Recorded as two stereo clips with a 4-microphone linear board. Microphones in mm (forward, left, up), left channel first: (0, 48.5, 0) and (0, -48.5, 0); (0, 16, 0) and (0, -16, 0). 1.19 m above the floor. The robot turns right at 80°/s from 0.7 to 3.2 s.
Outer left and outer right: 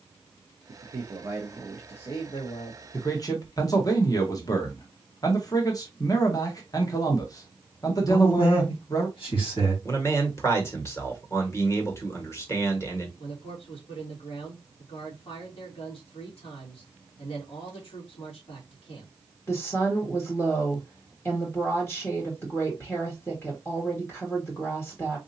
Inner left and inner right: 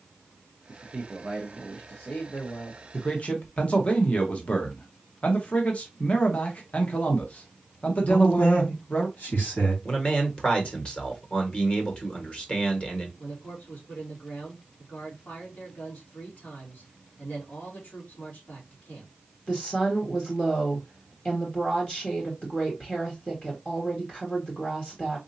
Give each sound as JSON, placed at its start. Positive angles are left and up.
{"t": 0.7, "sound": "a man speaking", "azimuth_deg": -80, "distance_m": 0.8}
{"t": 2.9, "sound": "a man speaking", "side_deg": 20, "distance_m": 0.9}
{"t": 8.1, "sound": "a man speaking", "side_deg": 65, "distance_m": 1.9}
{"t": 9.8, "sound": "a man speaking", "side_deg": 30, "distance_m": 1.3}
{"t": 13.2, "sound": "a man speaking", "side_deg": 70, "distance_m": 2.5}
{"t": 19.5, "sound": "a woman speaking", "side_deg": 30, "distance_m": 1.0}